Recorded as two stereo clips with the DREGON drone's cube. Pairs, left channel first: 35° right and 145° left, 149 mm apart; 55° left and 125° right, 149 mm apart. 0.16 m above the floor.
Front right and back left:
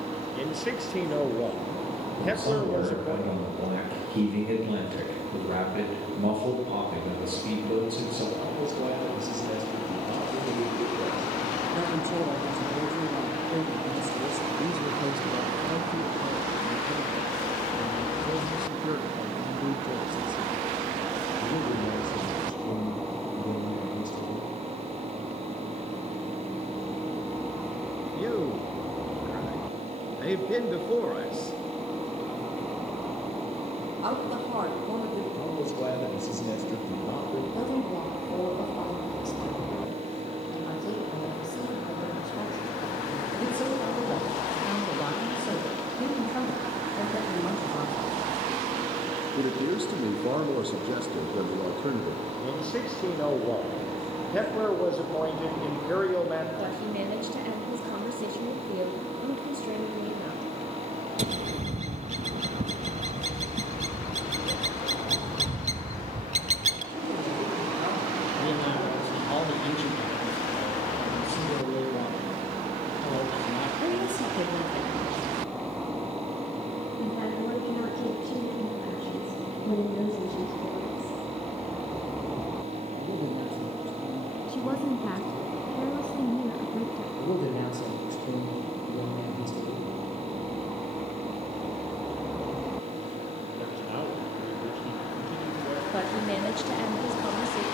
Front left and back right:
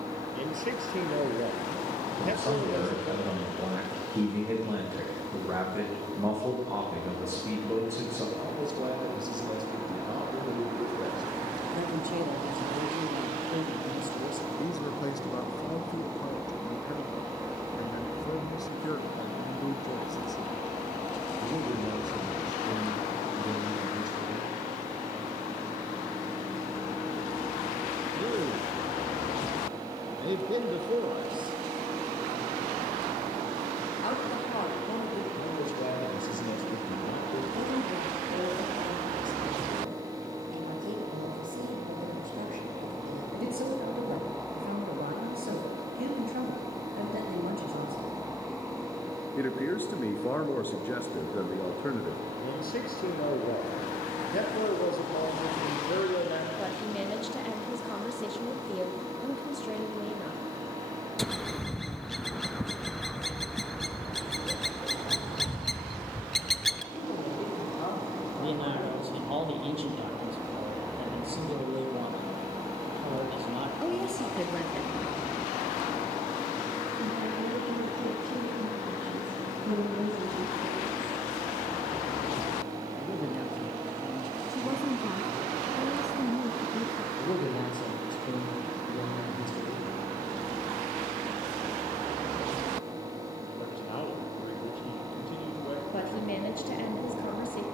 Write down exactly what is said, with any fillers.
In sixteen oh one, Kepler was on the black heaving Atlantic, the rapid, muffled popping of the speedboats and so on was why this is like not until I was major on the crazy monsters, these were placed about five feet apart from the cable and full security by bamboo joists. You would notice when going on this way. You! They've been before us. Out of the heart, one of the Congress dragons is nested in the rock with every rock full of islands. And I think I have seen a little structure. It's so on the left, on the rocky circle, we can try it, but that we must try. It appears to me far more suggestive than the alternative. In sixteen oh one, Kepler was appointed imperial mathematician. He managed to have his conversational field unconstrainedly enough. Leonardo's and all the ancient doctors and singularly wrong. Color does not. Unless you could look at it. And I really cannot take two conclusions when raising two theories. We'll announce it. He wasn't that. I also knew to do that. We'll announce it extremely beyond history. There was an hour during which he continued to wear. But he managed to end his conversation.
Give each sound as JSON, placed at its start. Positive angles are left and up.
{"t": 0.3, "sound": "a man speaking", "azimuth_deg": -125, "distance_m": 2.5}
{"t": 2.2, "sound": "a man speaking", "azimuth_deg": 165, "distance_m": 9.5}
{"t": 8.3, "sound": "a man speaking", "azimuth_deg": 175, "distance_m": 5.5}
{"t": 11.7, "sound": "a woman speaking", "azimuth_deg": -145, "distance_m": 3.0}
{"t": 14.6, "sound": "a man speaking", "azimuth_deg": 110, "distance_m": 1.6}
{"t": 21.4, "sound": "a man speaking", "azimuth_deg": -60, "distance_m": 6.5}
{"t": 28.2, "sound": "a man speaking", "azimuth_deg": -115, "distance_m": 1.2}
{"t": 34.0, "sound": "a woman speaking", "azimuth_deg": 100, "distance_m": 4.5}
{"t": 35.3, "sound": "a man speaking", "azimuth_deg": 35, "distance_m": 4.0}
{"t": 37.5, "sound": "a woman speaking", "azimuth_deg": -100, "distance_m": 6.5}
{"t": 43.3, "sound": "a man speaking", "azimuth_deg": -115, "distance_m": 6.5}
{"t": 49.3, "sound": "a man speaking", "azimuth_deg": 125, "distance_m": 2.0}
{"t": 52.4, "sound": "a man speaking", "azimuth_deg": 50, "distance_m": 4.0}
{"t": 56.6, "sound": "a woman speaking", "azimuth_deg": 145, "distance_m": 3.0}
{"t": 61.2, "sound": "a bird", "azimuth_deg": 145, "distance_m": 0.6}
{"t": 66.9, "sound": "a man speaking", "azimuth_deg": 115, "distance_m": 8.5}
{"t": 68.4, "sound": "a man speaking", "azimuth_deg": -75, "distance_m": 5.0}
{"t": 73.8, "sound": "a woman speaking", "azimuth_deg": 140, "distance_m": 1.7}
{"t": 77.0, "sound": "a woman speaking", "azimuth_deg": -90, "distance_m": 9.5}
{"t": 83.0, "sound": "a man speaking", "azimuth_deg": 160, "distance_m": 1.9}
{"t": 84.5, "sound": "a woman speaking", "azimuth_deg": -105, "distance_m": 1.1}
{"t": 87.2, "sound": "a man speaking", "azimuth_deg": -5, "distance_m": 5.5}
{"t": 93.6, "sound": "a man speaking", "azimuth_deg": 110, "distance_m": 4.0}
{"t": 95.9, "sound": "a woman speaking", "azimuth_deg": 55, "distance_m": 3.5}